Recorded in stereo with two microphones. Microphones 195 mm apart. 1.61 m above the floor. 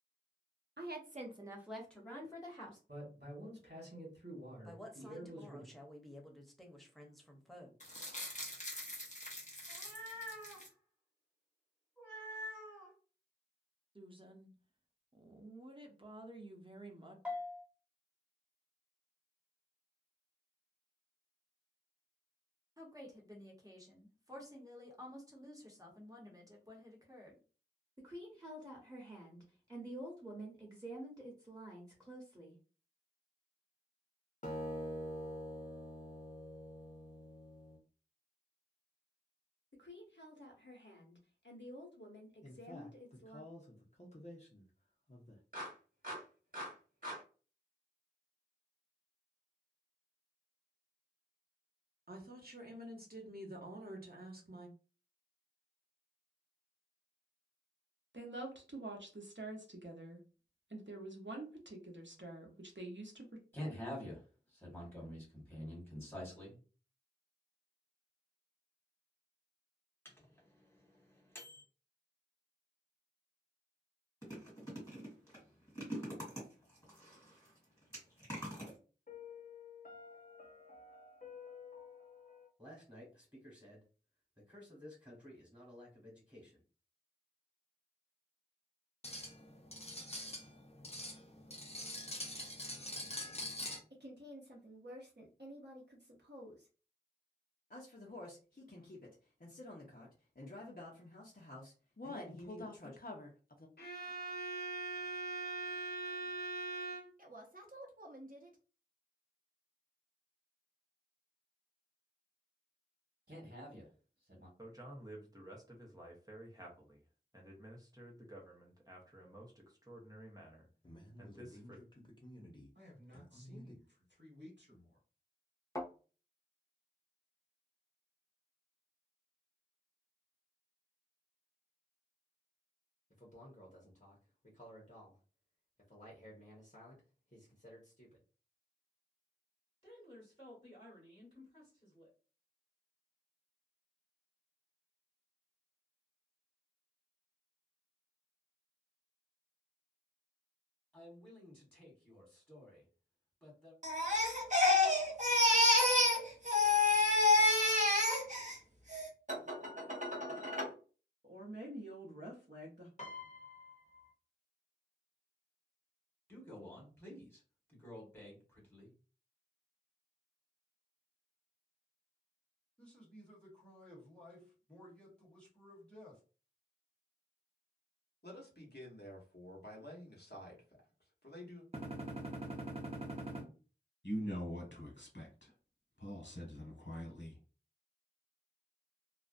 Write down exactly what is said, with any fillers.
I had sense enough left to run for the house. But by once passing it through water, By what the air sign was tomorrow re- shall we be able to distinguish friends from foe? Susan, would it bother you very much? How great had been the occasion, forcing Lily almost to lose herself in wonderment at what had occurred. The queen held out her hand, and the old woman examined its lines closely. The queen held out her hand, and the old woman examined In fact, its lines. The cause of the cultivation of the I thought your eminence did me the honor to ask my... They loved to watch the stars together, and there was one particular star which they used to... Pre- Can't have you, said Montgomery's companion concisely. Last night, the speaker said, "The curse of this country is not a lack of education." It contains something worse than anybody could suppose. As for the horse, he can keep it, and sit on the cart, and drive about from house to house. One pulled off the cover of the... It was that old woman did it. Can't have you, said Mom. So John lived the rest of his life very happily, and administered the government after a most extraordinary manner. The man and was this a danger for... to the community. I have not seen him for three weeks or more. If a blonde girl doesn't talk, we call her a doll. If a light-haired man is silent, he's considered stupid. Danglars felt the irony and compressed his lip. I am willing to take your story, but the... Or maybe old Roughleg the... Do go on, please, the girl begged prettily. This is neither the cry of life, nor yet the whisper of death. Let us begin, therefore, by laying aside facts, for they do... You know what to expect, Paul said to them quietly.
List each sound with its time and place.
0.8 s a woman speaking: 70° right (ahead or behind), 0.6 m; by 2.8 s 25° left (ahead or behind), 1.3 m
2.9 s a man speaking: 60° right (ahead or behind), 1.4 m
4.7 s a woman speaking: centre (ahead or behind), 0.6 m
7.8 s crumpling: 40° left (ahead or behind), 0.7 m
9.7 s a cat meowing: 5° left (ahead or behind), 1.6 m
13.9 s a woman speaking: 30° right (ahead or behind), 0.5 m
17.2 s a bell: 5° right (ahead or behind), 0.6 m
22.8 s a woman speaking: 20° right (ahead or behind), 0.8 m
28.0 s a woman speaking: 20° right (ahead or behind), 0.6 m
34.4 s a guitar: 45° left (ahead or behind), 0.7 m
39.7 s a woman speaking: 80° left, 0.8 m
42.4 s a man speaking: 40° left (ahead or behind), 0.6 m
45.5 s a clap: 50° right (ahead or behind), 1.3 m
52.1 s a woman speaking: 55° right (ahead or behind), 0.7 m
58.1 s a woman speaking: 85° right, 0.7 m
63.5 s a man speaking: 10° left (ahead or behind), 1.3 m
70.0 s a microwave: 15° left (ahead or behind), 0.7 m
74.2 s chewing: 15° left (ahead or behind), 2.0 m
79.1 s a piano: 50° left (ahead or behind), 0.5 m
82.6 s a man speaking: 25° right (ahead or behind), 0.9 m
89.0 s a clink: 35° left (ahead or behind), 0.6 m
93.9 s a woman speaking: 65° right (ahead or behind), 0.6 m
97.7 s a man speaking: 55° left (ahead or behind), 0.6 m
102.0 s a woman speaking: 55° left (ahead or behind), 0.5 m
103.8 s a violin: 60° left (ahead or behind), 0.6 m
107.2 s a woman speaking: 50° right (ahead or behind), 0.5 m
113.3 s a man speaking: 60° right (ahead or behind), 1.3 m
114.6 s a man speaking: 20° right (ahead or behind), 0.7 m
120.8 s a man speaking: 25° left (ahead or behind), 0.5 m
122.8 s a man speaking: 70° right (ahead or behind), 1.2 m
125.8 s a thud: 20° left (ahead or behind), 0.9 m
133.1 s a man speaking: 45° left (ahead or behind), 0.7 m
139.8 s a woman speaking: 25° left (ahead or behind), 1.2 m
150.9 s a man speaking: 10° left (ahead or behind), 1.3 m
153.8 s a baby crying: 40° right (ahead or behind), 0.7 m
159.3 s dishes clattering: 40° right (ahead or behind), 0.7 m
161.2 s a woman speaking: 70° right (ahead or behind), 0.7 m
163.0 s a piano: 40° left (ahead or behind), 0.5 m
166.3 s a man speaking: 10° left (ahead or behind), 1.3 m
172.8 s a man speaking: 5° left (ahead or behind), 1.2 m
178.2 s a man speaking: 65° left (ahead or behind), 0.9 m
181.7 s a gunshot: 35° right (ahead or behind), 0.5 m
184.0 s a man speaking: 80° left, 1.2 m